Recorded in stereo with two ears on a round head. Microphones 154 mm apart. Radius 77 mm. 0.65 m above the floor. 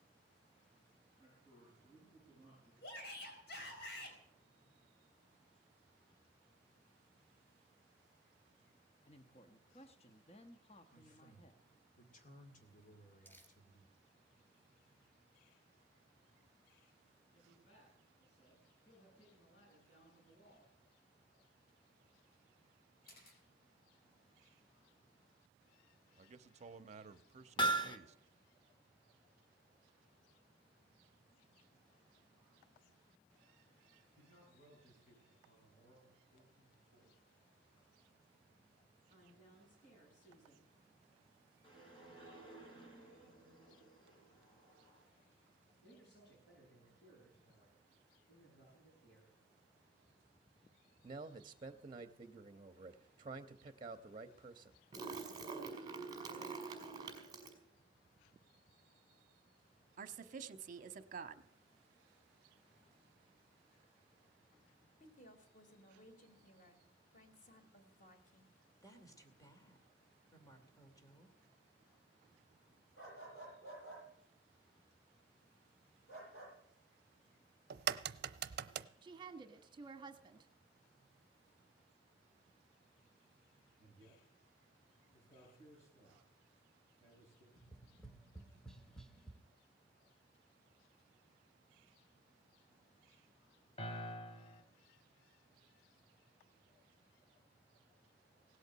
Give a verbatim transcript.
An important question then popped into my head. Return to literary activity. Getting back, I said. He'll have taken the ladders down from the wall. I guess it's all a matter of personal taste. I'm downstairs, Susan. You're such a better interior designer. You're nothing to fear. Nell had spent the night figuring over it, trying to pick out the right person. Our sufficiency is of God. Frithiof was a Norwegian hero, grandson of a Viking. That is too bad, remarked Ojo. She handed it to her husband. And yet, if thou fearest not, Majesty,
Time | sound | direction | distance
1.2 | a man speaking | 35° left (ahead or behind) | 9 m
2.8 | a shout | 65° left (ahead or behind) | 4.5 m
9.1 | a man speaking | 35° left (ahead or behind) | 0.8 m
10.9 | a man speaking | 50° left (ahead or behind) | 2 m
13.2 | crumpling | 10° left (ahead or behind) | 2.5 m
17.3 | a man speaking | 70° left (ahead or behind) | 7 m
23.1 | a camera shutter | 60° left (ahead or behind) | 4 m
26.2 | a man speaking | 40° right (ahead or behind) | 0.8 m
27.6 | hammering | 30° left (ahead or behind) | 1.5 m
34.2 | a man speaking | 45° left (ahead or behind) | 9 m
39.1 | a woman speaking | 50° left (ahead or behind) | 8 m
41.6 | a whoosh | 30° left (ahead or behind) | 4.5 m
45.8 | a man speaking | 70° left (ahead or behind) | 8 m
51.0 | a man speaking | 25° right (ahead or behind) | 0.8 m
54.9 | a splash | 20° right (ahead or behind) | 5 m
60.0 | a woman speaking | 50° right (ahead or behind) | 1.0 m
65.0 | a woman speaking | 45° left (ahead or behind) | 2.5 m
68.8 | a woman speaking | 20° left (ahead or behind) | 2.5 m
73.0 | a dog barking | 70° left (ahead or behind) | 8 m
77.7 | a crack | 65° right (ahead or behind) | 0.6 m
79.0 | a woman speaking | 25° right (ahead or behind) | 1.2 m
83.8 | a man speaking | 40° left (ahead or behind) | 8 m
87.5 | tapping | 5° left (ahead or behind) | 1.0 m
93.8 | a piano | 35° left (ahead or behind) | 1.4 m